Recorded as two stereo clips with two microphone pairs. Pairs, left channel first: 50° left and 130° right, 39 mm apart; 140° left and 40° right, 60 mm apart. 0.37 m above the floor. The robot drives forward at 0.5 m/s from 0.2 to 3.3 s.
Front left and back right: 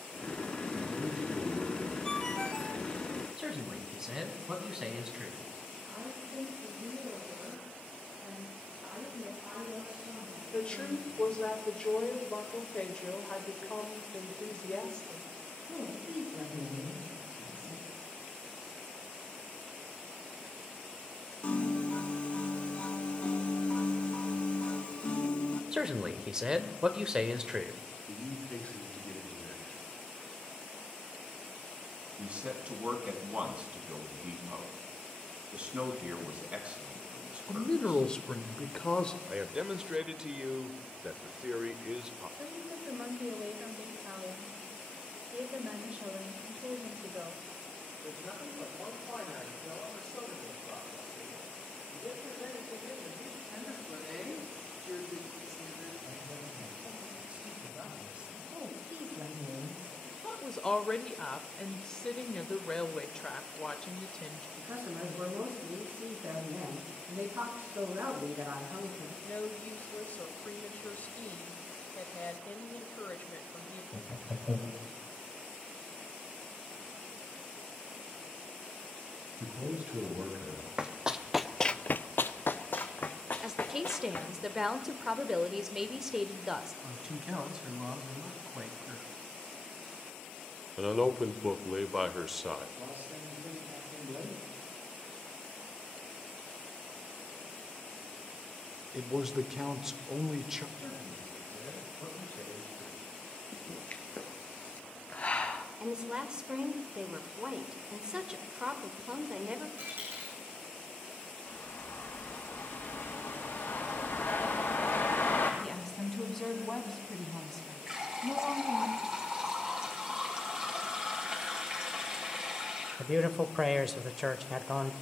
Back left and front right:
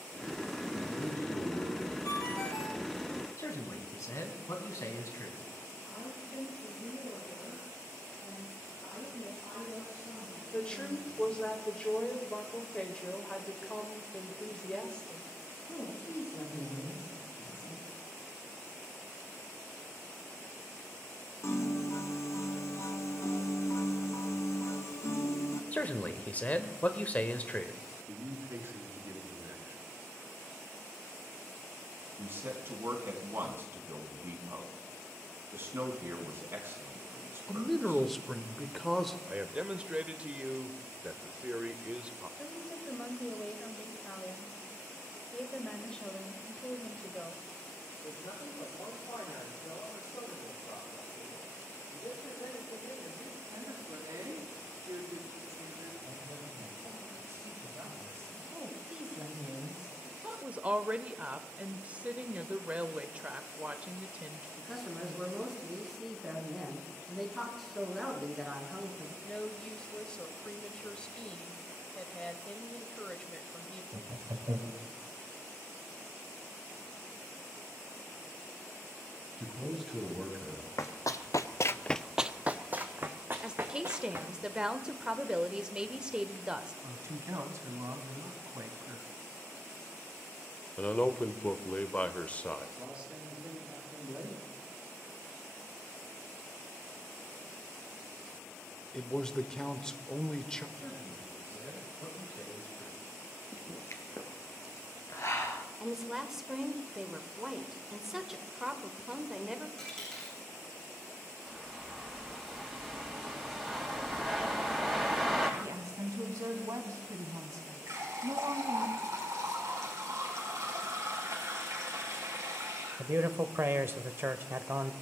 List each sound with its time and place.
0.7 s a man speaking: 175° left, 4.5 m
2.0 s a ringtone: 125° left, 4.5 m
3.4 s a man speaking: 160° left, 3 m
5.8 s a woman speaking: straight behind, 8 m
10.5 s a woman speaking: 90° left, 1.7 m
15.7 s a woman speaking: 175° right, 8 m
21.4 s a piano: 110° left, 1.0 m
25.7 s a man speaking: straight behind, 1.2 m
28.1 s a man speaking: 5° left, 4.5 m
32.2 s a man speaking: 80° right, 4 m
37.5 s a man speaking: 60° left, 1.1 m
39.3 s a man speaking: 90° right, 0.9 m
42.4 s a woman speaking: 150° right, 1.7 m
48.0 s a man speaking: 135° left, 9 m
53.5 s a woman speaking: 45° right, 4.5 m
56.0 s a man speaking: 75° right, 7.5 m
58.5 s a woman speaking: 110° right, 2.5 m
60.2 s a woman speaking: 5° right, 0.9 m
64.6 s a man speaking: 125° right, 4 m
69.2 s a woman speaking: 75° left, 1.3 m
73.9 s laughter: 30° right, 1.9 m
79.4 s a man speaking: 125° right, 2.5 m
80.8 s running footsteps: 170° left, 1.4 m; by 84.3 s 10° left, 3.5 m
83.4 s a woman speaking: 85° right, 1.0 m
86.8 s a man speaking: 65° right, 2.0 m
90.8 s a man speaking: 165° left, 0.9 m
92.8 s a man speaking: 105° right, 7 m
98.9 s a man speaking: 165° right, 0.9 m
100.8 s a man speaking: 95° left, 5.5 m
103.5 s a pop: 105° left, 2 m
105.8 s a woman speaking: 110° right, 1.3 m
109.8 s a dropped coin: 135° right, 6.5 m
111.5 s a bird: 55° left, 6.5 m
115.6 s a woman speaking: 30° right, 2.5 m
117.9 s a running tap: 65° right, 4.5 m
123.0 s a man speaking: 50° right, 1.0 m